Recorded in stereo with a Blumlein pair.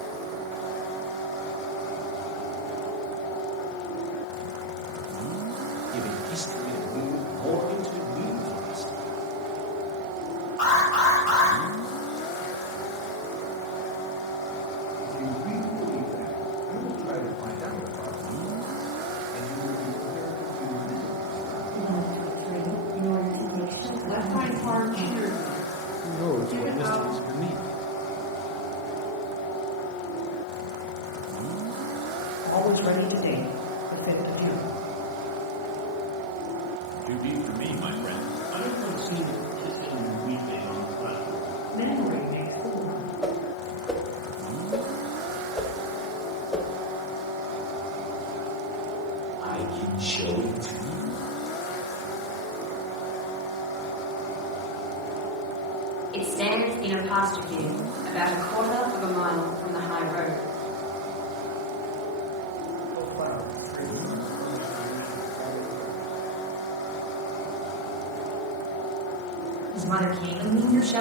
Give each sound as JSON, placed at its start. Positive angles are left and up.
{"t": 5.9, "sound": "a man speaking", "azimuth_deg": -20, "distance_m": 1.0}
{"t": 10.6, "sound": "an alarm", "azimuth_deg": 40, "distance_m": 2.5}
{"t": 15.0, "sound": "a man speaking", "azimuth_deg": 15, "distance_m": 2.0}
{"t": 21.7, "sound": "a woman speaking", "azimuth_deg": -55, "distance_m": 2.0}
{"t": 24.1, "sound": "a woman speaking", "azimuth_deg": 35, "distance_m": 2.5}
{"t": 26.0, "sound": "a man speaking", "azimuth_deg": 20, "distance_m": 0.7}
{"t": 32.5, "sound": "a man speaking", "azimuth_deg": 65, "distance_m": 0.9}
{"t": 37.0, "sound": "a man speaking", "azimuth_deg": -55, "distance_m": 0.7}
{"t": 38.5, "sound": "a man speaking", "azimuth_deg": -40, "distance_m": 1.6}
{"t": 41.7, "sound": "a woman speaking", "azimuth_deg": 65, "distance_m": 1.5}
{"t": 43.2, "sound": "a whoosh", "azimuth_deg": 0, "distance_m": 0.9}
{"t": 49.4, "sound": "a man speaking", "azimuth_deg": 5, "distance_m": 3.0}
{"t": 56.1, "sound": "a woman speaking", "azimuth_deg": 5, "distance_m": 3.0}
{"t": 62.9, "sound": "a man speaking", "azimuth_deg": -65, "distance_m": 1.1}
{"t": 69.7, "sound": "a woman speaking", "azimuth_deg": -25, "distance_m": 2.5}